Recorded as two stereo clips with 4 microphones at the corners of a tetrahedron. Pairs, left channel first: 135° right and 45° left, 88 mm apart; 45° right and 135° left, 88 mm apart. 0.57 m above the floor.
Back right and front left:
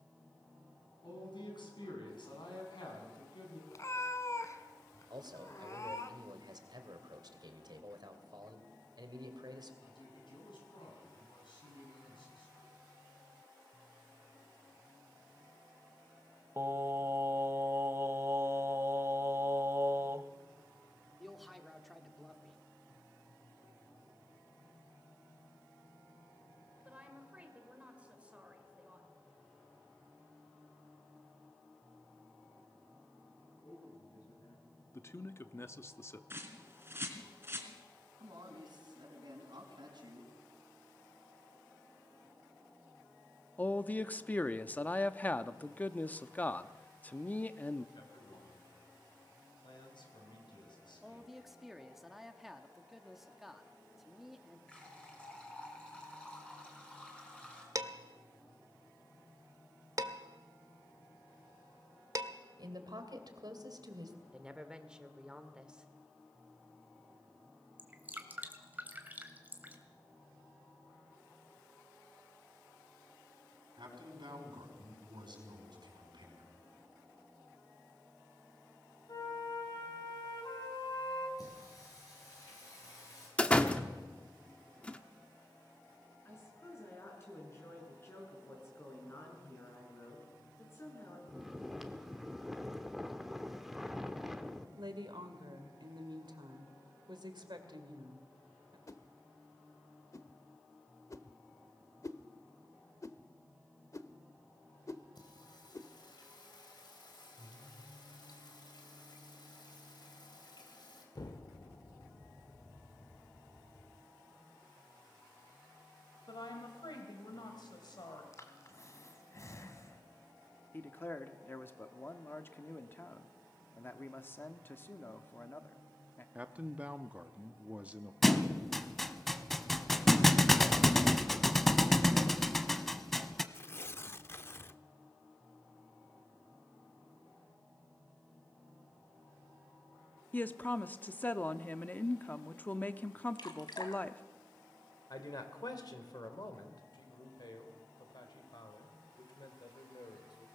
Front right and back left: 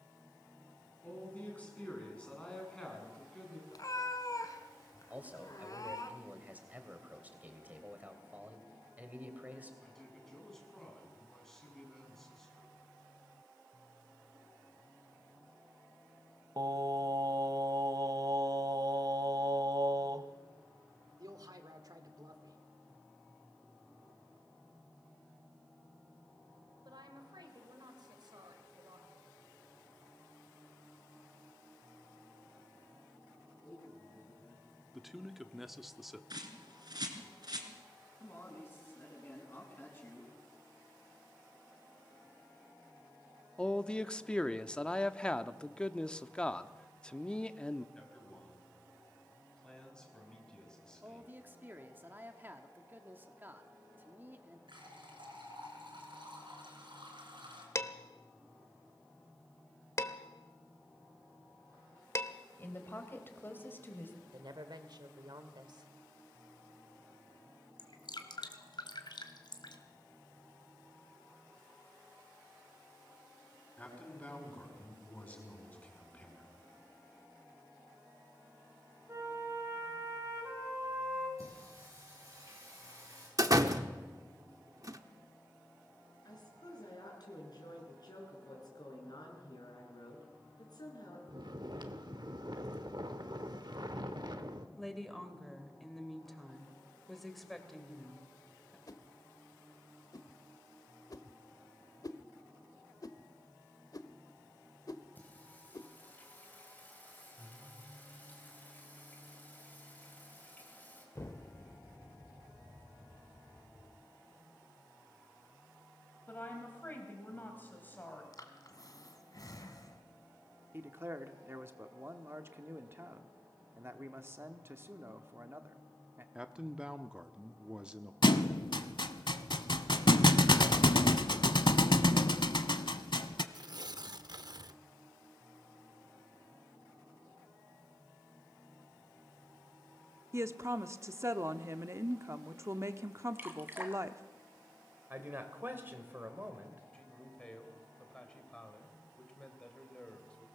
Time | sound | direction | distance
1.0 | a man speaking | 115° right | 6 m
3.7 | a cat meowing | 85° right | 1.5 m
5.1 | a man speaking | 65° left | 2.5 m
9.8 | a man speaking | 130° right | 6 m
16.6 | singing | 100° left | 0.9 m
21.2 | a man speaking | 135° left | 1.7 m
26.9 | a woman speaking | 120° left | 2.5 m
33.6 | a man speaking | 100° right | 8 m
34.9 | a man speaking | 140° right | 0.8 m
36.3 | a bird | 105° left | 2.5 m
38.2 | a man speaking | 20° left | 5.5 m
43.6 | a man speaking | 100° right | 0.6 m
48.0 | a man speaking | 125° right | 4.5 m
51.0 | a man speaking | 125° left | 1.3 m
54.7 | a running tap | 150° left | 5 m
57.8 | dishes clattering | 5° left | 1.1 m
62.6 | a woman speaking | 15° left | 2.5 m
64.3 | a woman speaking | 125° left | 1.6 m
67.8 | dripping | 20° right | 1.8 m
73.8 | a man speaking | 25° left | 5.5 m
79.1 | a flute | 170° right | 4 m
81.4 | singing | 175° right | 9 m
83.4 | a door slam | 155° left | 1.0 m
86.2 | a woman speaking | 80° right | 6 m
91.3 | snoring | 130° left | 1.2 m
94.8 | a woman speaking | 45° left | 2.5 m
98.9 | a whoosh | 85° right | 0.7 m
105.2 | singing | 110° right | 3.5 m
111.2 | an explosion | 100° right | 0.7 m
116.3 | a woman speaking | 110° right | 2.5 m
118.3 | breathing | 85° right | 1.6 m
120.7 | a man speaking | 175° left | 1.0 m
126.3 | a man speaking | 80° left | 0.6 m
128.2 | a thud | 50° right | 0.9 m
133.5 | tearing paper | 165° left | 0.5 m
140.3 | a woman speaking | 165° left | 0.8 m
143.3 | dripping | 160° right | 2.0 m
145.1 | a man speaking | 165° right | 2 m
146.9 | a man speaking | 120° right | 2.5 m